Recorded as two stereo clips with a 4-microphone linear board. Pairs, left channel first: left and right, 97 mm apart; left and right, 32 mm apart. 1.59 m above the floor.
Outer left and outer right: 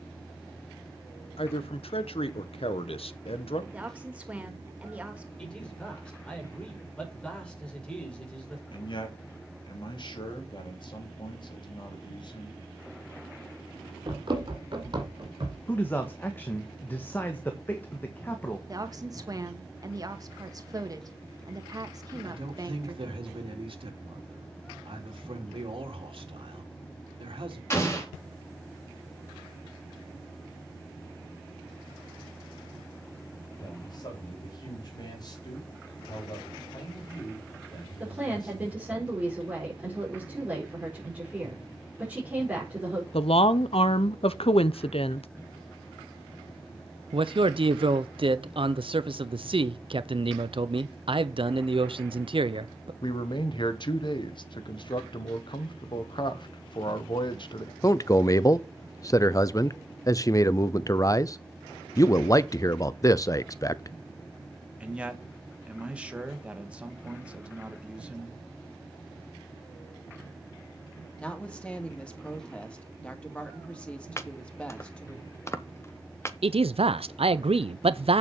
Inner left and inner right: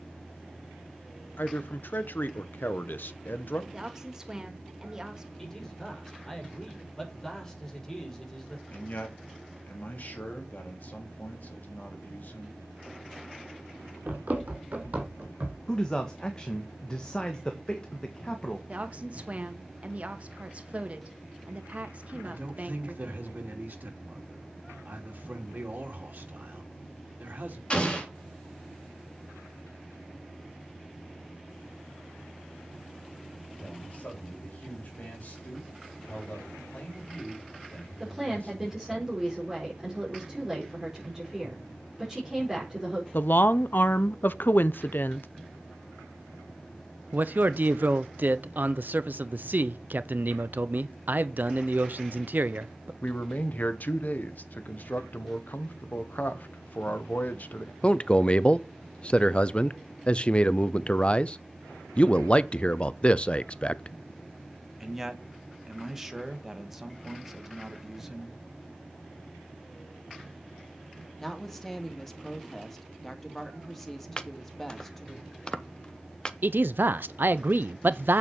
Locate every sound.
1.4 s a man speaking: 80° left, 1.1 m
3.7 s a woman speaking: 15° right (ahead or behind), 2.5 m
5.4 s a man speaking: 10° left (ahead or behind), 5 m
8.7 s a man speaking: 55° left (ahead or behind), 3 m
14.1 s running footsteps: 55° right (ahead or behind), 3.5 m; by 15.6 s 50° right (ahead or behind), 4.5 m
15.7 s a man speaking: 20° left (ahead or behind), 1.4 m
18.7 s a woman speaking: 40° right (ahead or behind), 1.7 m
22.2 s a man speaking: 65° right (ahead or behind), 3 m
27.7 s an explosion: 30° left (ahead or behind), 4 m
33.6 s a man speaking: 45° left (ahead or behind), 4 m
38.0 s a woman speaking: 15° right (ahead or behind), 5 m
43.1 s a woman speaking: 80° left, 0.7 m
47.1 s a man speaking: 65° right (ahead or behind), 0.9 m
53.0 s a man speaking: 55° left (ahead or behind), 1.3 m
57.8 s a man speaking: 35° left (ahead or behind), 0.5 m
64.8 s a man speaking: 10° right (ahead or behind), 1.8 m
71.2 s a woman speaking: 10° left (ahead or behind), 2.0 m
74.2 s chopping: 30° left (ahead or behind), 0.9 m
76.4 s a man speaking: 85° right, 0.7 m